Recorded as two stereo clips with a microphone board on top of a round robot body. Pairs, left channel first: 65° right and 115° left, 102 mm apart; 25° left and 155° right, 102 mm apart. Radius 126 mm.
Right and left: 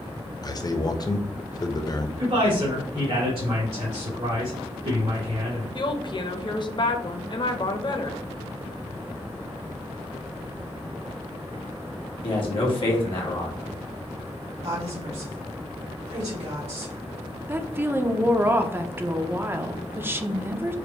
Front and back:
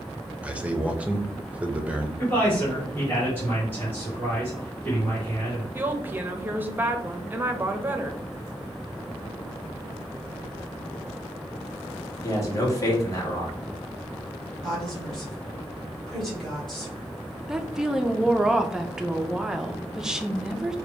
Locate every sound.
0.4 s a man speaking: 85° right, 0.8 m
2.2 s a man speaking: 90° left, 2.0 m
5.7 s a woman speaking: 90° right, 0.8 m
12.2 s a man speaking: 35° right, 1.4 m
14.6 s a woman speaking: 110° left, 2.5 m
17.5 s a woman speaking: 130° left, 0.6 m